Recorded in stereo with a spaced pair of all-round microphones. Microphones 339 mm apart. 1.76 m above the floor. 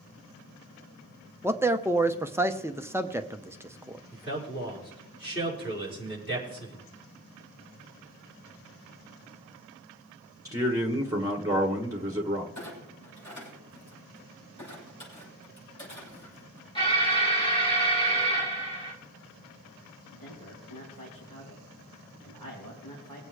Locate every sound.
1.4 s a man speaking: 5° right (ahead or behind), 0.8 m
4.1 s a man speaking: 35° left (ahead or behind), 5.5 m
10.4 s a man speaking: 10° right (ahead or behind), 1.3 m
12.6 s a clunk: 60° left (ahead or behind), 7 m
16.8 s an alarm: 15° left (ahead or behind), 3 m
20.1 s a man speaking: 75° left (ahead or behind), 3 m